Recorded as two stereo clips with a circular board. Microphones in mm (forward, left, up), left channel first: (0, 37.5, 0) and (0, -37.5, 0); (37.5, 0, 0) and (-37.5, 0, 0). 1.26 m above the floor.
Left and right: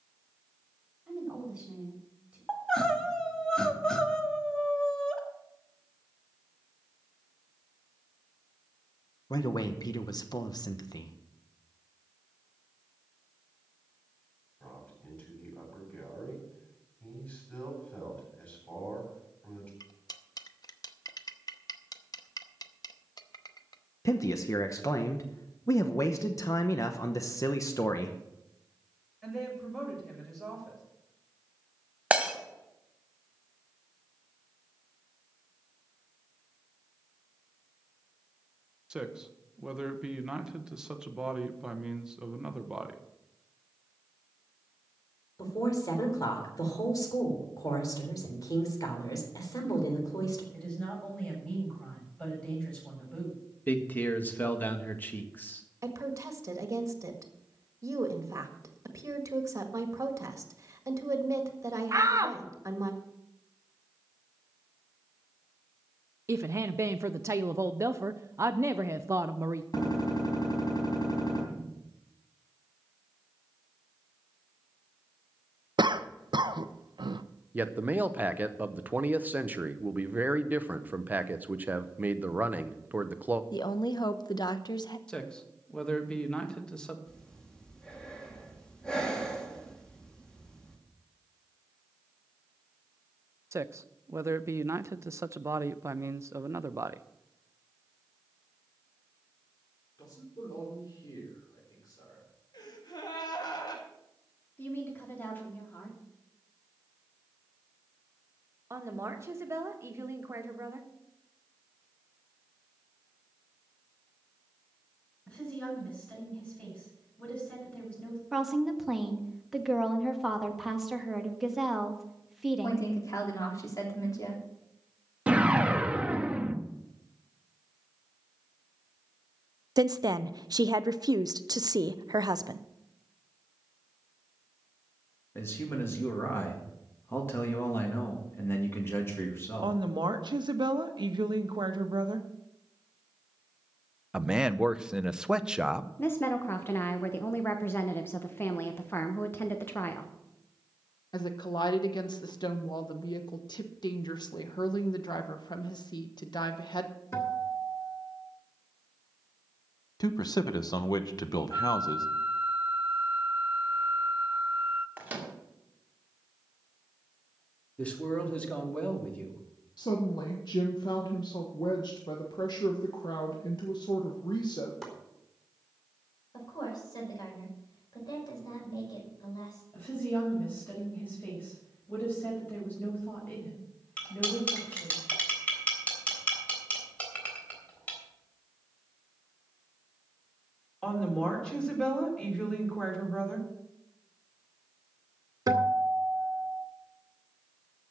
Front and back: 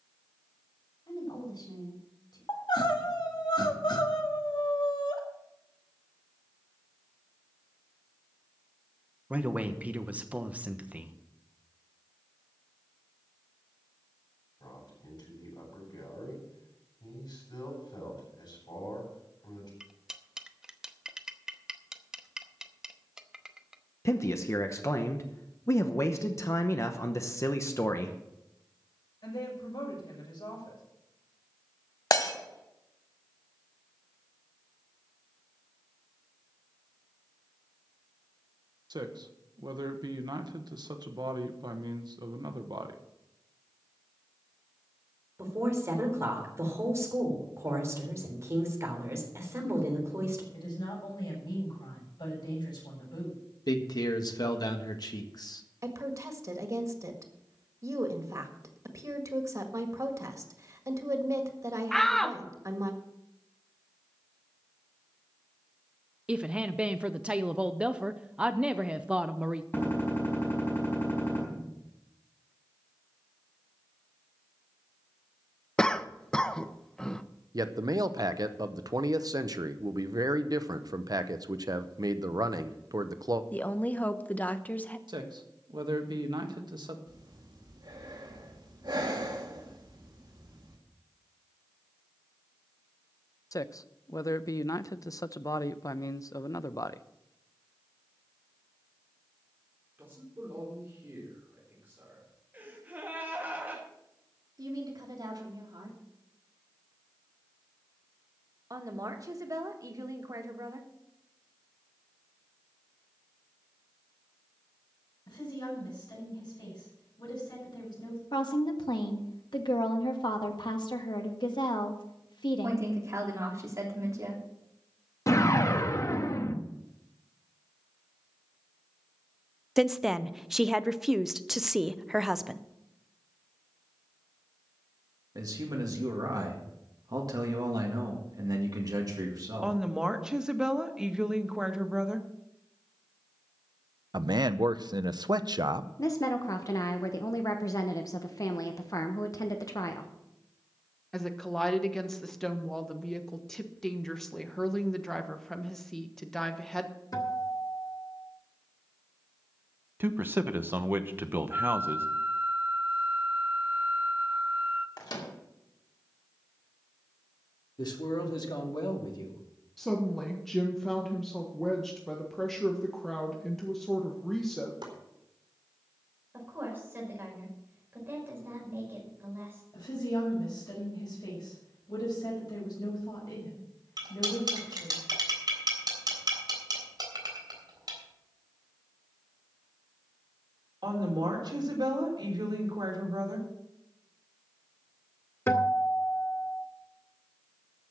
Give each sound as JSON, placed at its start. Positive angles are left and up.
{"t": 1.1, "sound": "a woman speaking", "azimuth_deg": -15, "distance_m": 6.5}
{"t": 2.5, "sound": "crying", "azimuth_deg": 10, "distance_m": 1.6}
{"t": 9.3, "sound": "a man speaking", "azimuth_deg": 110, "distance_m": 1.2}
{"t": 14.6, "sound": "a man speaking", "azimuth_deg": 15, "distance_m": 8.0}
{"t": 19.8, "sound": "cutlery clinking", "azimuth_deg": 100, "distance_m": 0.8}
{"t": 24.1, "sound": "a man speaking", "azimuth_deg": 45, "distance_m": 0.9}
{"t": 29.2, "sound": "a woman speaking", "azimuth_deg": 5, "distance_m": 7.0}
{"t": 32.1, "sound": "breaking glass", "azimuth_deg": -20, "distance_m": 1.8}
{"t": 38.9, "sound": "a man speaking", "azimuth_deg": -170, "distance_m": 1.3}
{"t": 45.4, "sound": "a woman speaking", "azimuth_deg": 130, "distance_m": 3.5}
{"t": 50.5, "sound": "a woman speaking", "azimuth_deg": 10, "distance_m": 8.0}
{"t": 53.7, "sound": "a man speaking", "azimuth_deg": 25, "distance_m": 1.5}
{"t": 55.8, "sound": "a woman speaking", "azimuth_deg": -135, "distance_m": 1.7}
{"t": 61.9, "sound": "a shout", "azimuth_deg": -85, "distance_m": 0.8}
{"t": 66.3, "sound": "a woman speaking", "azimuth_deg": -110, "distance_m": 0.5}
{"t": 69.7, "sound": "a gunshot", "azimuth_deg": 60, "distance_m": 4.0}
{"t": 75.8, "sound": "a cough", "azimuth_deg": -80, "distance_m": 0.7}
{"t": 77.5, "sound": "a man speaking", "azimuth_deg": -155, "distance_m": 0.8}
{"t": 83.5, "sound": "a woman speaking", "azimuth_deg": 65, "distance_m": 0.9}
{"t": 85.1, "sound": "a man speaking", "azimuth_deg": 170, "distance_m": 1.6}
{"t": 87.1, "sound": "breathing", "azimuth_deg": 170, "distance_m": 2.5}
{"t": 93.5, "sound": "a man speaking", "azimuth_deg": -40, "distance_m": 0.5}
{"t": 100.0, "sound": "a man speaking", "azimuth_deg": 115, "distance_m": 4.5}
{"t": 102.5, "sound": "a gasp", "azimuth_deg": 115, "distance_m": 2.0}
{"t": 104.6, "sound": "a woman speaking", "azimuth_deg": 155, "distance_m": 3.5}
{"t": 108.7, "sound": "a woman speaking", "azimuth_deg": -140, "distance_m": 1.6}
{"t": 115.3, "sound": "a woman speaking", "azimuth_deg": 20, "distance_m": 7.5}
{"t": 118.3, "sound": "a woman speaking", "azimuth_deg": -5, "distance_m": 1.7}
{"t": 122.6, "sound": "a woman speaking", "azimuth_deg": 135, "distance_m": 3.5}
{"t": 125.3, "sound": "a whoosh", "azimuth_deg": -20, "distance_m": 0.7}
{"t": 129.8, "sound": "a woman speaking", "azimuth_deg": -95, "distance_m": 0.6}
{"t": 135.3, "sound": "a man speaking", "azimuth_deg": 145, "distance_m": 1.9}
{"t": 139.6, "sound": "a woman speaking", "azimuth_deg": -100, "distance_m": 1.2}
{"t": 144.1, "sound": "a man speaking", "azimuth_deg": -170, "distance_m": 0.6}
{"t": 146.0, "sound": "a woman speaking", "azimuth_deg": 35, "distance_m": 1.1}
{"t": 151.1, "sound": "a woman speaking", "azimuth_deg": 85, "distance_m": 1.3}
{"t": 157.1, "sound": "a guitar", "azimuth_deg": 40, "distance_m": 1.8}
{"t": 160.0, "sound": "a man speaking", "azimuth_deg": 120, "distance_m": 0.9}
{"t": 161.5, "sound": "a flute", "azimuth_deg": -130, "distance_m": 0.9}
{"t": 165.0, "sound": "a microwave", "azimuth_deg": -20, "distance_m": 2.5}
{"t": 167.8, "sound": "a man speaking", "azimuth_deg": 15, "distance_m": 2.5}
{"t": 169.8, "sound": "a woman speaking", "azimuth_deg": 85, "distance_m": 1.5}
{"t": 174.8, "sound": "chopping", "azimuth_deg": 180, "distance_m": 4.0}
{"t": 176.3, "sound": "a woman speaking", "azimuth_deg": 120, "distance_m": 5.0}
{"t": 179.7, "sound": "a woman speaking", "azimuth_deg": 25, "distance_m": 5.5}
{"t": 184.0, "sound": "cutlery clinking", "azimuth_deg": 160, "distance_m": 3.5}
{"t": 190.8, "sound": "a woman speaking", "azimuth_deg": 170, "distance_m": 3.5}
{"t": 195.5, "sound": "a guitar", "azimuth_deg": -55, "distance_m": 1.9}